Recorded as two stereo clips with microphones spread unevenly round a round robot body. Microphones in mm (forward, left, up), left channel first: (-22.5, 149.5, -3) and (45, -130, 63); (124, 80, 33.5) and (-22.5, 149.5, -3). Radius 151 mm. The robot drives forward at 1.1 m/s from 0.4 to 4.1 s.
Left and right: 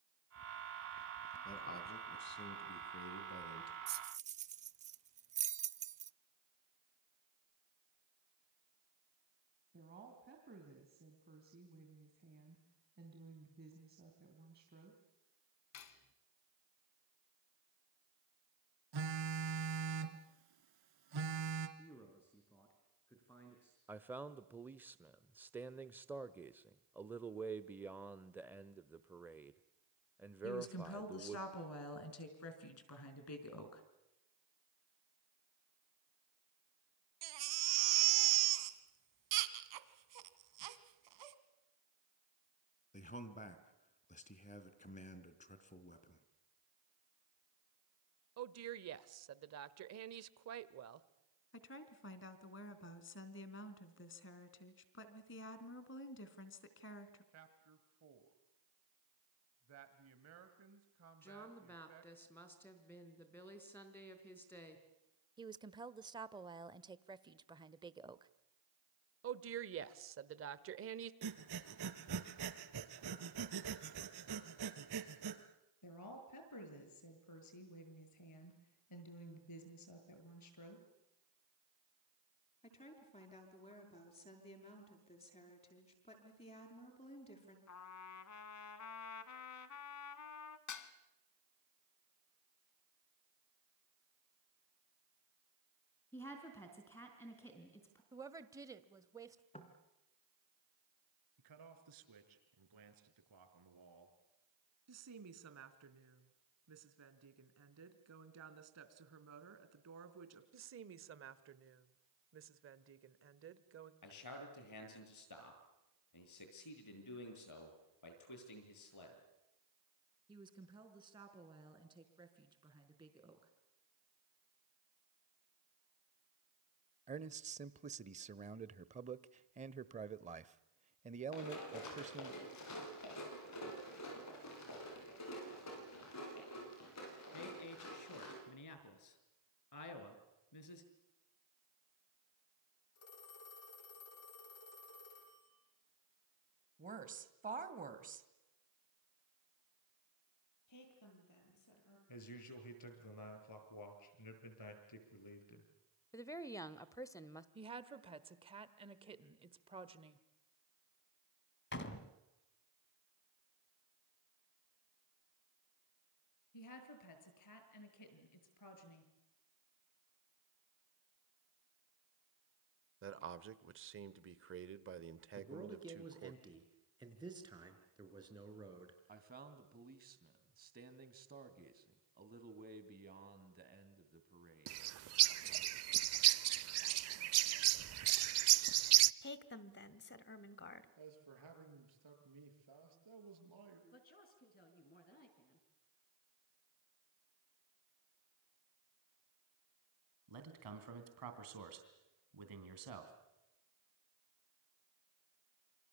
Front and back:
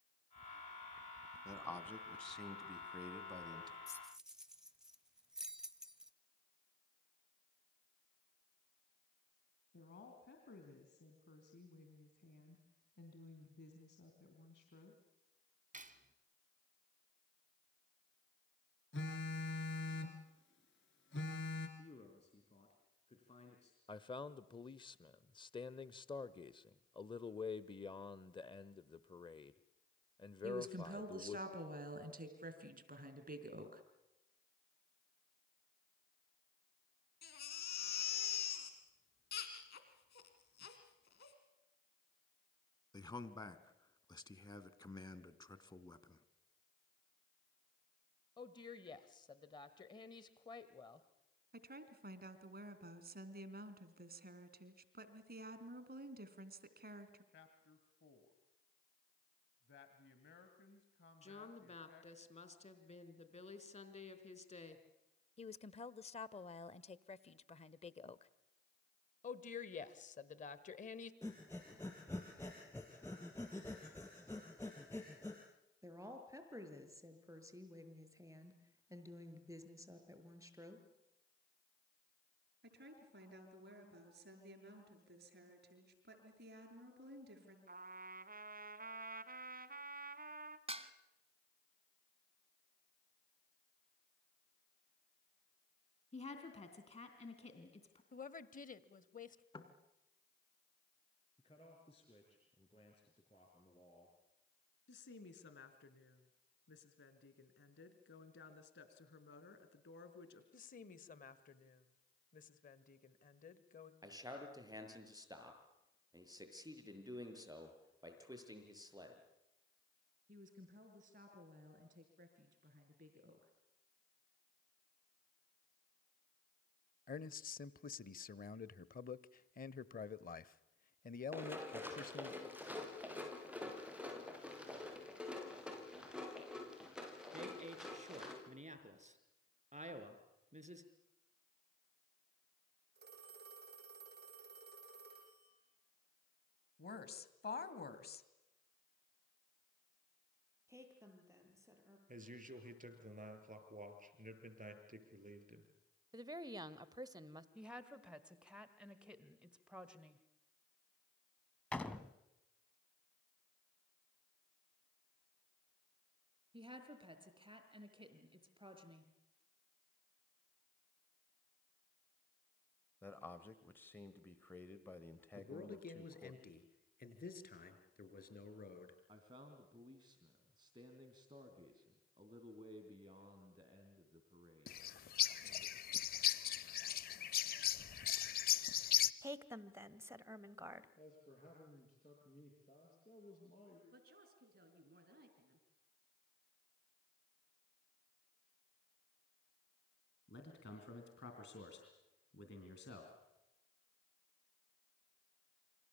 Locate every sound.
1.4 s a man speaking: 50° left, 3.5 m; by 3.8 s 100° left, 3 m
3.9 s keys jangling: 85° right, 0.5 m; by 6.1 s 145° right, 0.6 m
9.7 s a woman speaking: 15° right, 4 m
15.7 s cutlery clinking: 125° left, 2.0 m
18.9 s a phone buzzing: 65° right, 2.5 m
21.8 s a man speaking: 25° left, 4.5 m
23.9 s a man speaking: 25° left, 1.1 m
30.4 s a woman speaking: 135° left, 4.5 m
37.2 s a baby crying: 80° right, 2 m
42.9 s a man speaking: 45° left, 3 m
48.4 s a woman speaking: 95° right, 1.3 m
51.5 s a woman speaking: 145° left, 2.5 m
57.3 s a man speaking: 35° right, 2.5 m
61.2 s a woman speaking: 25° left, 4.5 m
65.4 s a woman speaking: 10° left, 1.1 m
69.2 s a woman speaking: 45° right, 1.4 m
71.2 s breathing: 105° right, 2.5 m
75.8 s a woman speaking: 85° left, 6.5 m
82.6 s a woman speaking: 170° left, 6.5 m
87.7 s a trumpet: 130° left, 1.4 m
90.7 s dishes clattering: 105° left, 1.9 m
96.1 s a woman speaking: 30° left, 3.5 m
98.1 s a woman speaking: 10° left, 1.6 m
99.5 s knocking: 35° left, 3 m
101.4 s a man speaking: 100° right, 5 m
104.9 s a woman speaking: 35° right, 3.5 m
110.5 s a woman speaking: 40° right, 1.7 m
114.0 s a man speaking: 90° left, 7.5 m
120.3 s a woman speaking: 155° right, 4 m
127.1 s a man speaking: 5° right, 1.1 m
131.3 s running footsteps: 80° left, 8.5 m; by 138.3 s 70° left, 14 m
137.3 s a woman speaking: 115° left, 4.5 m
142.9 s a phone ringing: 145° left, 8.5 m
146.8 s a woman speaking: 10° right, 2.5 m
150.7 s a woman speaking: 85° left, 9.5 m
152.1 s a man speaking: 120° left, 6 m
156.1 s a woman speaking: 150° left, 1.2 m
157.6 s a woman speaking: 155° right, 1.6 m
161.7 s a door slam: 60° left, 2 m
166.5 s a woman speaking: 100° left, 5.5 m
173.0 s a man speaking: 115° right, 1.3 m
175.3 s a man speaking: 5° left, 5 m
179.1 s a man speaking: 140° right, 3 m
184.7 s a bird: 45° right, 0.7 m
189.2 s a woman speaking: 95° left, 1.9 m
191.0 s a man speaking: 90° right, 7 m
193.9 s a woman speaking: 160° left, 4.5 m
200.3 s a man speaking: 65° right, 3.5 m